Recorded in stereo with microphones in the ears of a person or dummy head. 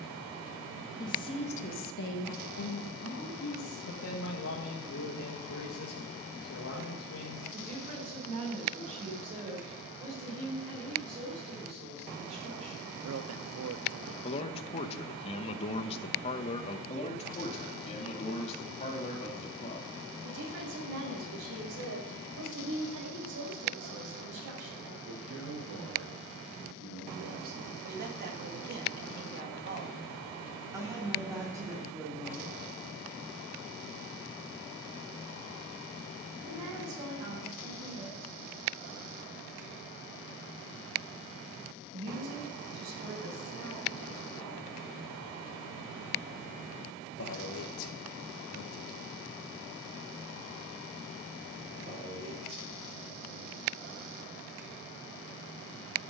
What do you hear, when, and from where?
1.0 s a woman speaking: 25° left (ahead or behind), 2.0 m; by 3.8 s 55° left (ahead or behind), 2.5 m
3.9 s a man speaking: 80° left, 1.7 m
7.5 s a woman speaking: 40° right (ahead or behind), 4.5 m
12.9 s a man speaking: 80° right, 0.6 m
14.2 s a man speaking: 35° left (ahead or behind), 1.0 m
16.9 s a man speaking: 35° left (ahead or behind), 2.5 m
20.2 s a woman speaking: 75° right (ahead or behind), 6 m
25.0 s a man speaking: 80° right, 3.5 m
27.8 s a man speaking: 50° right (ahead or behind), 2 m
30.7 s a woman speaking: 20° right (ahead or behind), 2.5 m
36.4 s a woman speaking: 40° right (ahead or behind), 4.5 m
41.9 s a woman speaking: 70° right (ahead or behind), 5.5 m
47.2 s a man speaking: 75° left (ahead or behind), 1.6 m
51.9 s a man speaking: 35° right (ahead or behind), 4 m